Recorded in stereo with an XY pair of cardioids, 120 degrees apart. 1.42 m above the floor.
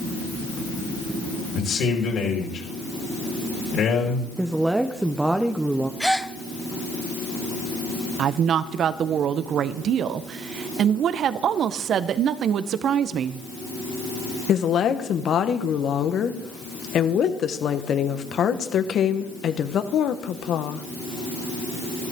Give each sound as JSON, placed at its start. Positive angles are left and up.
{"t": 1.6, "sound": "a man speaking", "azimuth_deg": 60, "distance_m": 3.0}
{"t": 4.4, "sound": "a woman speaking", "azimuth_deg": -10, "distance_m": 0.7}
{"t": 6.0, "sound": "a gasp", "azimuth_deg": 0, "distance_m": 0.6}
{"t": 8.2, "sound": "a woman speaking", "azimuth_deg": -55, "distance_m": 0.6}
{"t": 14.5, "sound": "a woman speaking", "azimuth_deg": 55, "distance_m": 1.2}
{"t": 19.9, "sound": "a woman speaking", "azimuth_deg": 65, "distance_m": 0.9}